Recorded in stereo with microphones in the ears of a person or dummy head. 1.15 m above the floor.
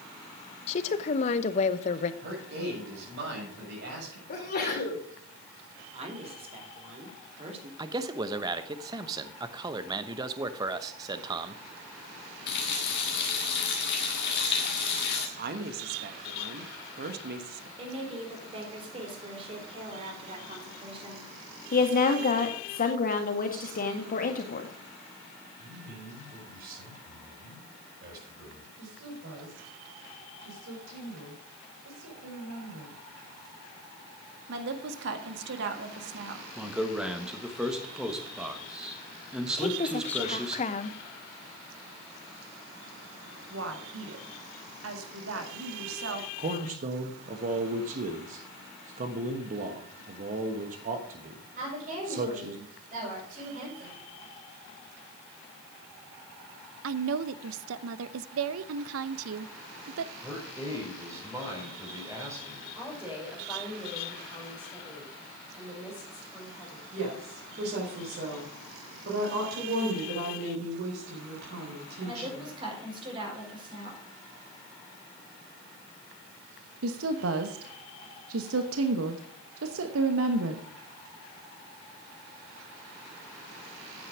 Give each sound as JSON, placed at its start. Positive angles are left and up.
{"t": 0.7, "sound": "a woman speaking", "side_deg": 40, "distance_m": 0.8}
{"t": 2.2, "sound": "a man speaking", "side_deg": -65, "distance_m": 6.5}
{"t": 4.3, "sound": "a sneeze", "side_deg": 55, "distance_m": 3.0}
{"t": 5.9, "sound": "a woman speaking", "side_deg": -35, "distance_m": 3.0}
{"t": 7.8, "sound": "a man speaking", "side_deg": -20, "distance_m": 0.9}
{"t": 12.5, "sound": "a running tap", "side_deg": 65, "distance_m": 1.7}
{"t": 15.4, "sound": "a woman speaking", "side_deg": -50, "distance_m": 1.3}
{"t": 17.8, "sound": "a woman speaking", "side_deg": -35, "distance_m": 3.0}
{"t": 21.7, "sound": "a woman speaking", "side_deg": 50, "distance_m": 1.7}
{"t": 25.6, "sound": "a man speaking", "side_deg": -55, "distance_m": 6.5}
{"t": 28.8, "sound": "a woman speaking", "side_deg": -80, "distance_m": 4.0}
{"t": 34.5, "sound": "a woman speaking", "side_deg": -70, "distance_m": 1.7}
{"t": 36.5, "sound": "a man speaking", "side_deg": -5, "distance_m": 1.4}
{"t": 39.6, "sound": "a woman speaking", "side_deg": 30, "distance_m": 0.8}
{"t": 43.5, "sound": "a woman speaking", "side_deg": -80, "distance_m": 2.0}
{"t": 46.4, "sound": "a man speaking", "side_deg": -40, "distance_m": 1.2}
{"t": 51.6, "sound": "a woman speaking", "side_deg": -45, "distance_m": 5.5}
{"t": 56.8, "sound": "a woman speaking", "side_deg": -85, "distance_m": 0.6}
{"t": 60.2, "sound": "a man speaking", "side_deg": -15, "distance_m": 4.5}
{"t": 62.8, "sound": "a woman speaking", "side_deg": -10, "distance_m": 4.5}
{"t": 66.9, "sound": "a woman speaking", "side_deg": -60, "distance_m": 4.0}
{"t": 72.0, "sound": "a woman speaking", "side_deg": -30, "distance_m": 5.0}
{"t": 76.8, "sound": "a woman speaking", "side_deg": -85, "distance_m": 1.0}